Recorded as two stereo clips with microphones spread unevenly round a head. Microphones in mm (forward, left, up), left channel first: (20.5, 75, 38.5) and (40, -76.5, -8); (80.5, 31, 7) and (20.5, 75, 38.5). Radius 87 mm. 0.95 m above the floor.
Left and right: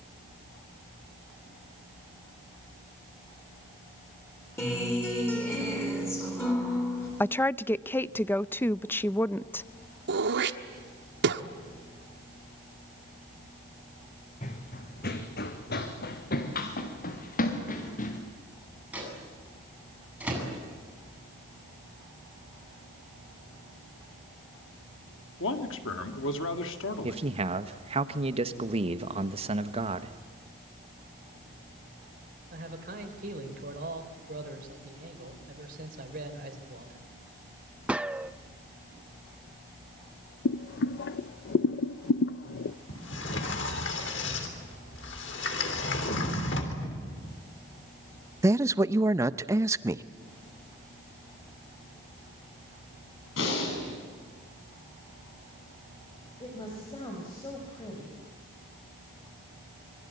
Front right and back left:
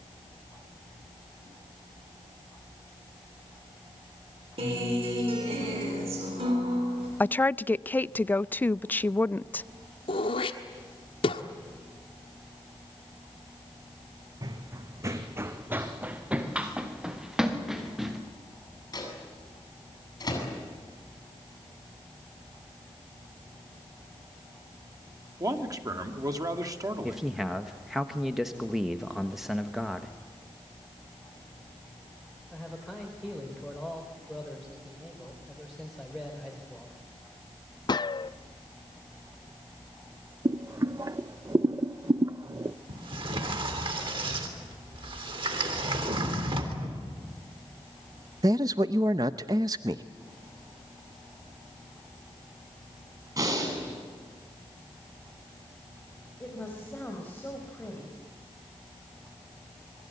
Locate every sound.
4.6 s a guitar: 175° left, 4 m
7.2 s a woman speaking: 10° left, 0.5 m
10.1 s throat clearing: 65° right, 1.2 m
14.4 s running footsteps: 135° left, 2.5 m; by 18.2 s 60° left, 5.5 m
18.9 s a microwave: straight ahead, 8.5 m
25.4 s a man speaking: 95° left, 2.5 m
27.0 s a man speaking: 110° right, 1.2 m
32.5 s a man speaking: 125° right, 4 m
37.9 s a gunshot: 5° left, 0.6 m
40.5 s boiling: 85° left, 0.6 m
42.9 s a sliding door: 130° left, 3.5 m
48.4 s a man speaking: 150° right, 0.5 m
53.4 s breathing: 105° left, 9 m
56.4 s a woman speaking: 35° left, 4.5 m